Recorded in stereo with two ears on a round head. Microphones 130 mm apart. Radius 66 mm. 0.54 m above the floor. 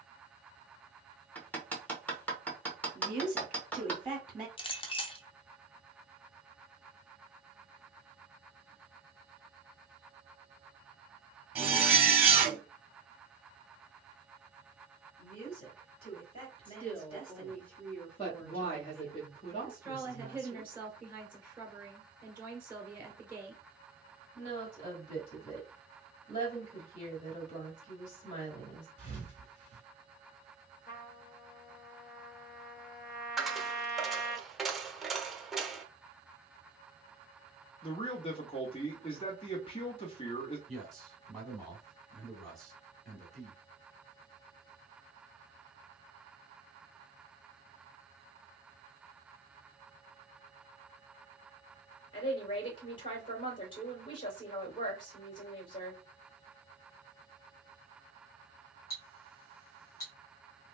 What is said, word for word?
Music to effect me. Music to effect man's Still, destiny. Only three or four but why has it been put off? Estrella had hidden herself behind some shrubbery and joined Sylvia at the gate. Not a bit of it. Levin could hear that Oblonsky was smiling as... The real difficulty is that the appeal to fear is... Yes, by the moth, and the rust, and the thief. At any rate, it can be tried for a month or two, and we shall see how it works, he musingly observed.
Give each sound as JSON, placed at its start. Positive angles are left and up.
{"t": 1.4, "sound": "hammering", "side_deg": 10, "distance_m": 1.1}
{"t": 3.0, "sound": "a woman speaking", "side_deg": -5, "distance_m": 1.5}
{"t": 4.6, "sound": "a clink", "side_deg": 35, "distance_m": 0.6}
{"t": 11.6, "sound": "a zipper", "side_deg": -10, "distance_m": 1.5}
{"t": 15.2, "sound": "a woman speaking", "side_deg": 35, "distance_m": 1.9}
{"t": 16.6, "sound": "a woman speaking", "side_deg": 10, "distance_m": 0.9}
{"t": 18.2, "sound": "a woman speaking", "side_deg": 40, "distance_m": 1.1}
{"t": 19.6, "sound": "a woman speaking", "side_deg": -15, "distance_m": 1.7}
{"t": 24.4, "sound": "a woman speaking", "side_deg": 35, "distance_m": 2.0}
{"t": 29.0, "sound": "a thud", "side_deg": 45, "distance_m": 1.8}
{"t": 30.9, "sound": "a trumpet", "side_deg": 60, "distance_m": 0.7}
{"t": 33.4, "sound": "a dropped coin", "side_deg": -5, "distance_m": 0.8}
{"t": 37.8, "sound": "a man speaking", "side_deg": 40, "distance_m": 1.1}
{"t": 40.7, "sound": "a man speaking", "side_deg": 5, "distance_m": 1.5}
{"t": 52.1, "sound": "a woman speaking", "side_deg": 35, "distance_m": 2.0}
{"t": 58.9, "sound": "ticking", "side_deg": 65, "distance_m": 1.0}